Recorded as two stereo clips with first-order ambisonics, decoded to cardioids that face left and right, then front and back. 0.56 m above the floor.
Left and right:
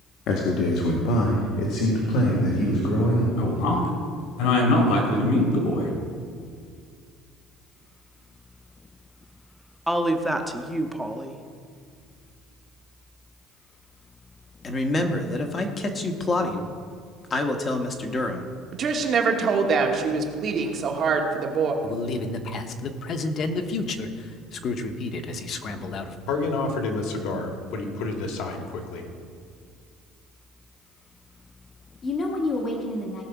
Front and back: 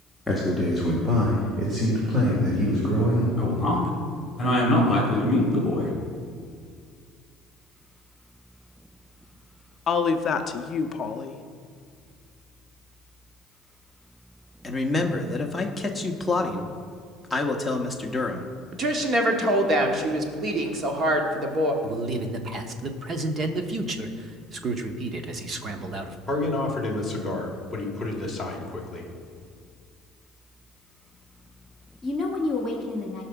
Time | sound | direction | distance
0.3 | a man speaking | 90° left | 1.0 m
3.4 | a man speaking | 90° left | 4 m
9.9 | a woman speaking | straight ahead | 0.6 m
14.6 | a man speaking | 85° left | 0.8 m
18.7 | a woman speaking | 135° right | 1.2 m
21.8 | a man speaking | 130° left | 0.8 m
26.3 | a man speaking | 90° left | 1.6 m
32.0 | a woman speaking | 95° left | 1.0 m